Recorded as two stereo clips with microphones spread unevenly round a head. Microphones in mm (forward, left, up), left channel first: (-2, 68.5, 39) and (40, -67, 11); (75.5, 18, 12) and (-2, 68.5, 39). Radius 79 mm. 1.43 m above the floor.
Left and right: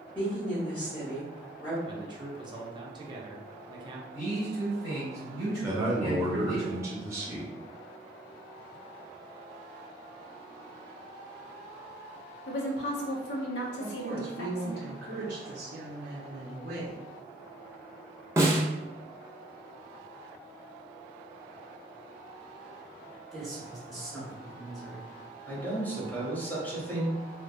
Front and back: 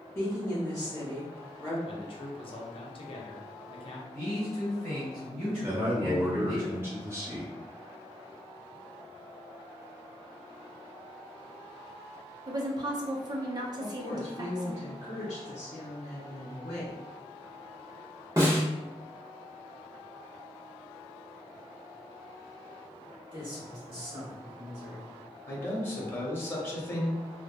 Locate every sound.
0.1 s a woman speaking: 25° left, 0.8 m
1.9 s a man speaking: 15° right, 0.7 m
4.1 s a man speaking: 165° right, 1.4 m
5.6 s a man speaking: 140° right, 0.7 m
12.5 s a woman speaking: 105° left, 0.5 m
13.8 s a woman speaking: 60° right, 0.6 m
18.4 s a snare drum: 140° right, 0.5 m
23.3 s a man speaking: 160° right, 0.9 m
25.5 s a man speaking: 25° left, 1.0 m